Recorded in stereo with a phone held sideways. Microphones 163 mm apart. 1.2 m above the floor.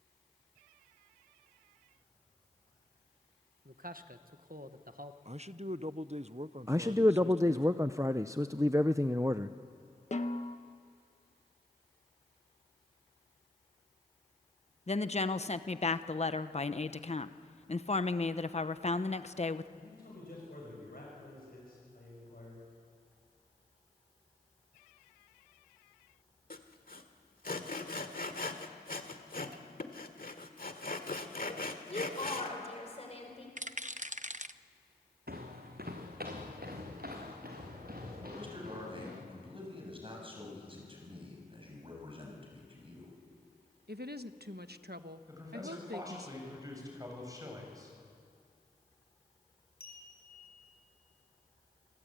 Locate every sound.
3.6 s a man speaking: 60° right (ahead or behind), 1.2 m
5.2 s a man speaking: 45° right (ahead or behind), 0.6 m
6.7 s a man speaking: 20° right (ahead or behind), 0.5 m
10.1 s a snare drum: 45° left (ahead or behind), 1.1 m
14.9 s a woman speaking: 40° left (ahead or behind), 0.9 m
19.8 s a man speaking: 70° left (ahead or behind), 6 m
26.5 s sawing: 60° left (ahead or behind), 1.6 m
31.9 s a woman speaking: 40° left (ahead or behind), 4.5 m
33.6 s a rattle: 50° right (ahead or behind), 0.6 m
35.3 s footsteps: 70° right (ahead or behind), 3.5 m; by 39.2 s 65° right (ahead or behind), 8 m
38.2 s a man speaking: 35° right (ahead or behind), 6.5 m
43.9 s a woman speaking: 80° right, 1.1 m
45.3 s a man speaking: 20° right (ahead or behind), 7 m
49.8 s a clink: 80° left, 7 m